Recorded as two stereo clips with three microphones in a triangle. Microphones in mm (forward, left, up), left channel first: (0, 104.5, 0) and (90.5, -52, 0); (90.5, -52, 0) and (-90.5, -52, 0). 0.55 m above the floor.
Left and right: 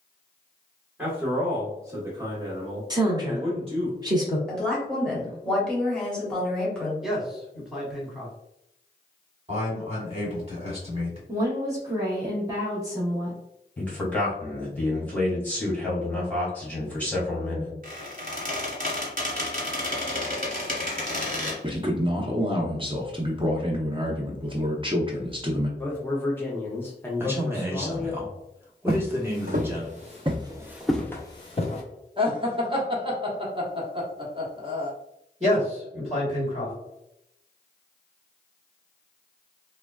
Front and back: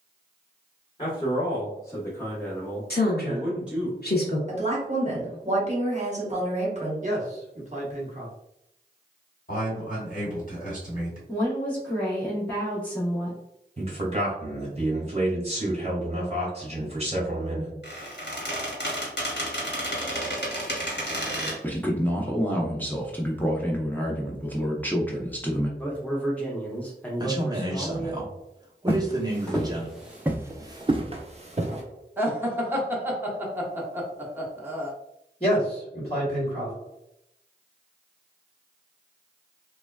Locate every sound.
1.0 s a man speaking: 20° left, 1.3 m; by 3.9 s 100° right, 1.7 m
2.9 s a woman speaking: 5° left, 1.2 m
4.5 s a woman speaking: 155° right, 1.2 m
7.0 s a man speaking: 145° right, 1.2 m
9.5 s a man speaking: 20° right, 1.7 m
11.3 s a woman speaking: 65° right, 1.2 m
13.8 s a man speaking: 165° right, 1.4 m
17.8 s a squeak: 20° right, 1.3 m
21.6 s a man speaking: 70° right, 0.7 m
25.8 s a man speaking: 65° left, 0.6 m
27.2 s a man speaking: 125° right, 0.9 m
28.9 s footsteps: 80° right, 1.3 m; by 31.8 s 145° left, 0.8 m
32.2 s laughter: 105° right, 0.9 m
35.4 s a man speaking: 35° right, 1.7 m